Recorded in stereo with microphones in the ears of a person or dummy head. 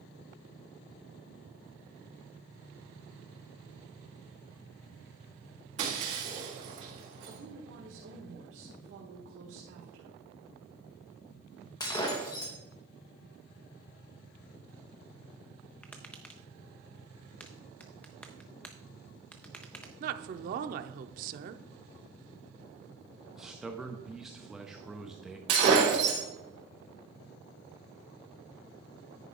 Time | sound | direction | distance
5.8 | breaking glass | 40° right (ahead or behind) | 1.8 m
7.2 | a woman speaking | 65° right (ahead or behind) | 1.5 m
11.8 | breaking glass | 20° left (ahead or behind) | 0.8 m
15.8 | tapping | 10° left (ahead or behind) | 0.5 m
20.0 | a woman speaking | 50° right (ahead or behind) | 0.7 m
23.4 | a man speaking | centre (ahead or behind) | 0.6 m
25.5 | breaking glass | 35° right (ahead or behind) | 3 m